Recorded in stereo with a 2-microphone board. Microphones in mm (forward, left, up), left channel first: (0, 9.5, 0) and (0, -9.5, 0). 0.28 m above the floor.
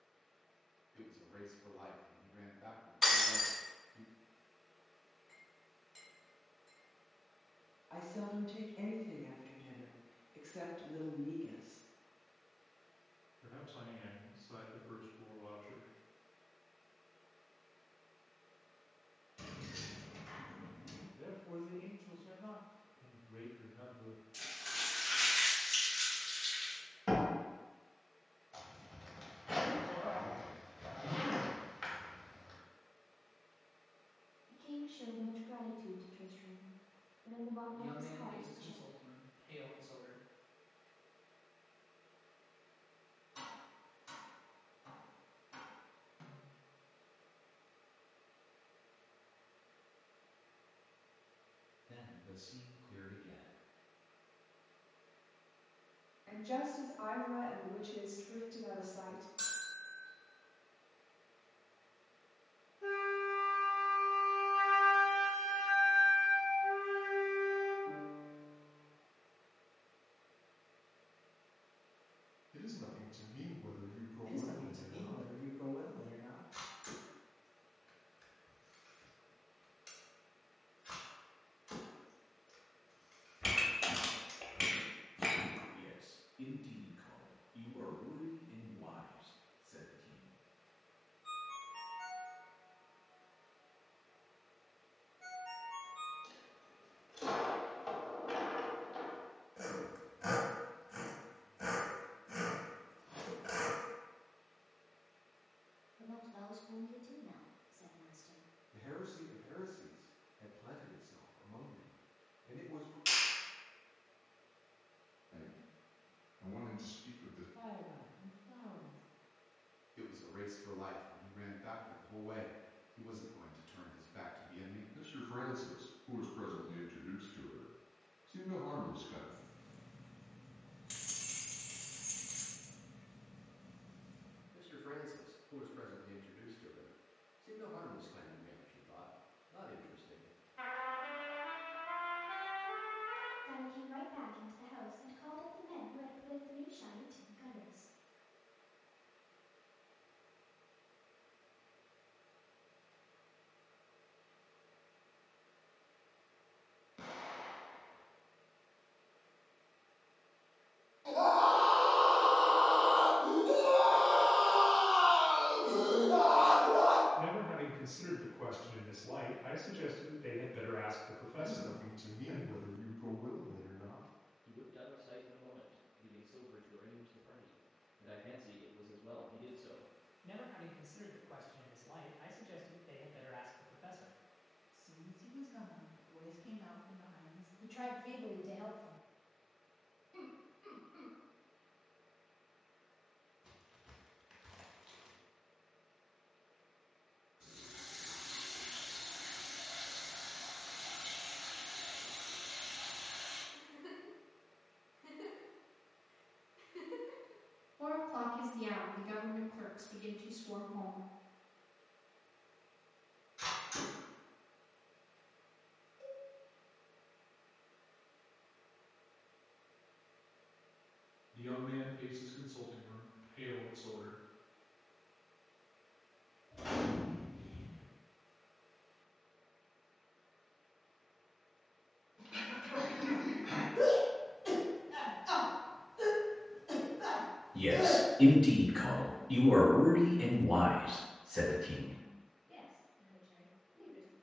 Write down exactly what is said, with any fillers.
It was a race for life, and he ran backwards. You... I seldom take anything after dinner, except little migas. Perhaps I am inside the first floor watcher. Therefore the angels are not in greater number. The king showed much gratitude to Tristram, but in the bottom the of his heart was a chill. Pale and sober. Then the scene cleared again. And just as Ivra and the witches drifted out of sight, it is nothing to me whether you go well or not. Yes, indeed, Colin. You are worthy and wise, said the king. Only a two now, said Master. The heresy of heresies had planted itself among them, and it was... Hey, I wanted to speak with the... It was a race for life, and he ran backward the whole way. He wasn't going to turn his back to the enemy. Mister Francis, who was presently introduced to her, seemed a harmless guy. Mister Francis, who was presently introduced to her, seemed a harmless kind of man, she thought. Not interesting. Danny came right back into the house and called up the men who had put in the new shiny tin gutters. Considered the question in this light, I suggested that they had better ask the professor. It's nothing to me whether you go willingly or not. He whipped out of sight in a moment, leaving Silver to arrange the party, and I fancy it was as well he did so. Never having considered the question in this light, I suggested that they had better ask the professor. As soon as he was gone, the boys came out from behind us. He tried feebly to help them. Four o'clock is the hour the government clerks begin to swarm home. The young man paced his consulting room, pale and sober. Yes, indeed, Colin. You are worthy and wise, said the king.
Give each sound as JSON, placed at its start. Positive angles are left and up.
{"t": 0.9, "sound": "a man speaking", "side_deg": 0, "distance_m": 1.3}
{"t": 3.0, "sound": "breaking glass", "side_deg": -15, "distance_m": 0.6}
{"t": 5.3, "sound": "a clink", "side_deg": -35, "distance_m": 1.0}
{"t": 7.9, "sound": "a woman speaking", "side_deg": -10, "distance_m": 1.0}
{"t": 13.4, "sound": "a man speaking", "side_deg": -30, "distance_m": 1.7}
{"t": 19.4, "sound": "keys jangling", "side_deg": -5, "distance_m": 1.0}
{"t": 21.1, "sound": "a man speaking", "side_deg": 15, "distance_m": 0.9}
{"t": 24.3, "sound": "crumpling", "side_deg": -15, "distance_m": 1.1}
{"t": 27.1, "sound": "a door slam", "side_deg": -45, "distance_m": 1.4}
{"t": 28.5, "sound": "a zipper", "side_deg": 5, "distance_m": 0.8}
{"t": 34.5, "sound": "a woman speaking", "side_deg": -45, "distance_m": 1.7}
{"t": 37.7, "sound": "a man speaking", "side_deg": -15, "distance_m": 1.5}
{"t": 43.4, "sound": "tapping", "side_deg": -35, "distance_m": 2.0}
{"t": 46.2, "sound": "a snare drum", "side_deg": -10, "distance_m": 0.8}
{"t": 51.9, "sound": "a man speaking", "side_deg": 20, "distance_m": 1.0}
{"t": 56.3, "sound": "a woman speaking", "side_deg": 15, "distance_m": 1.0}
{"t": 59.4, "sound": "a bell", "side_deg": -50, "distance_m": 0.9}
{"t": 62.8, "sound": "a flute", "side_deg": -50, "distance_m": 1.8}
{"t": 67.9, "sound": "a piano", "side_deg": 0, "distance_m": 0.6}
{"t": 72.5, "sound": "a man speaking", "side_deg": 15, "distance_m": 1.2}
{"t": 74.2, "sound": "a man speaking", "side_deg": 20, "distance_m": 0.9}
{"t": 76.5, "sound": "a camera shutter", "side_deg": -50, "distance_m": 1.0}
{"t": 83.4, "sound": "a pop", "side_deg": 0, "distance_m": 0.5}
{"t": 85.7, "sound": "a man speaking", "side_deg": -20, "distance_m": 1.6}
{"t": 91.2, "sound": "a ringtone", "side_deg": 30, "distance_m": 0.9}
{"t": 96.2, "sound": "a dropped coin", "side_deg": 30, "distance_m": 0.6}
{"t": 99.6, "sound": "sawing", "side_deg": 5, "distance_m": 0.5}
{"t": 103.1, "sound": "a whoosh", "side_deg": 75, "distance_m": 0.7}
{"t": 106.0, "sound": "a woman speaking", "side_deg": -45, "distance_m": 1.9}
{"t": 108.7, "sound": "a man speaking", "side_deg": -15, "distance_m": 1.1}
{"t": 113.1, "sound": "a clap", "side_deg": -25, "distance_m": 0.7}
{"t": 115.3, "sound": "a man speaking", "side_deg": -40, "distance_m": 1.9}
{"t": 117.5, "sound": "a woman speaking", "side_deg": 15, "distance_m": 0.9}
{"t": 120.0, "sound": "a man speaking", "side_deg": 25, "distance_m": 1.0}
{"t": 124.9, "sound": "a man speaking", "side_deg": 5, "distance_m": 1.2}
{"t": 129.3, "sound": "keys jangling", "side_deg": 5, "distance_m": 0.6}
{"t": 134.5, "sound": "a man speaking", "side_deg": 15, "distance_m": 1.0}
{"t": 140.6, "sound": "a trumpet", "side_deg": -10, "distance_m": 0.7}
{"t": 143.4, "sound": "a woman speaking", "side_deg": -50, "distance_m": 1.7}
{"t": 157.0, "sound": "an explosion", "side_deg": 15, "distance_m": 0.6}
{"t": 161.1, "sound": "a scream", "side_deg": 5, "distance_m": 1.1}
{"t": 167.2, "sound": "a man speaking", "side_deg": -45, "distance_m": 1.4}
{"t": 171.4, "sound": "a man speaking", "side_deg": 25, "distance_m": 0.9}
{"t": 174.4, "sound": "a man speaking", "side_deg": -20, "distance_m": 1.3}
{"t": 180.2, "sound": "a man speaking", "side_deg": -35, "distance_m": 1.6}
{"t": 184.7, "sound": "a woman speaking", "side_deg": 10, "distance_m": 1.0}
{"t": 187.6, "sound": "a woman speaking", "side_deg": 10, "distance_m": 0.9}
{"t": 190.1, "sound": "laughter", "side_deg": -15, "distance_m": 1.4}
{"t": 193.4, "sound": "a crack", "side_deg": -40, "distance_m": 0.6}
{"t": 197.4, "sound": "a running tap", "side_deg": -40, "distance_m": 0.9}
{"t": 203.5, "sound": "a giggle", "side_deg": -25, "distance_m": 0.7}
{"t": 207.8, "sound": "a woman speaking", "side_deg": -20, "distance_m": 1.0}
{"t": 213.4, "sound": "a camera shutter", "side_deg": -10, "distance_m": 1.7}
{"t": 216.0, "sound": "a cowbell", "side_deg": 25, "distance_m": 1.1}
{"t": 221.3, "sound": "a man speaking", "side_deg": -30, "distance_m": 1.1}
{"t": 226.5, "sound": "a gunshot", "side_deg": -35, "distance_m": 1.7}
{"t": 232.2, "sound": "throat clearing", "side_deg": -50, "distance_m": 1.0}
{"t": 233.8, "sound": "a shout", "side_deg": -10, "distance_m": 1.6}
{"t": 237.5, "sound": "a man speaking", "side_deg": -60, "distance_m": 1.7}
{"t": 242.5, "sound": "a woman speaking", "side_deg": -45, "distance_m": 1.9}